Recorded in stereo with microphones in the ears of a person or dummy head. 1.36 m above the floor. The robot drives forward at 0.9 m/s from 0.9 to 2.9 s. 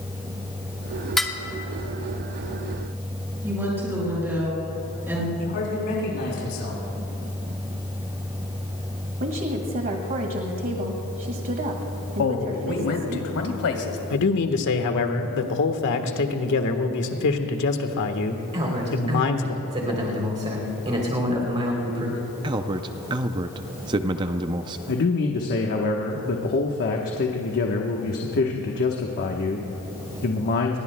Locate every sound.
1.2 s dishes clattering: centre (ahead or behind), 0.9 m
3.4 s a woman speaking: 10° right (ahead or behind), 7 m
5.4 s a man speaking: 65° left (ahead or behind), 7.5 m
9.2 s a woman speaking: 45° right (ahead or behind), 2 m
12.2 s a man speaking: 80° left, 3 m
14.1 s a man speaking: 60° left (ahead or behind), 1.4 m
18.5 s a man speaking: 30° right (ahead or behind), 3.5 m
22.4 s a man speaking: 25° right (ahead or behind), 0.6 m
24.9 s a man speaking: 45° left (ahead or behind), 1.2 m